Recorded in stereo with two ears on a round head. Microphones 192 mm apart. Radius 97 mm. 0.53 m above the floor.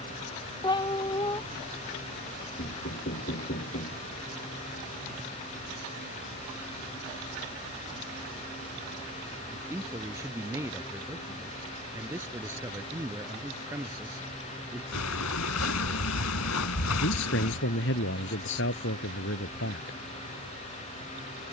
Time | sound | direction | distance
0.6 | a cat meowing | 20° left (ahead or behind) | ?
2.6 | knocking | 45° left (ahead or behind) | ?
9.5 | a man speaking | 10° right (ahead or behind) | ?
14.9 | breathing | 85° left | ?
16.9 | a man speaking | 60° left (ahead or behind) | ?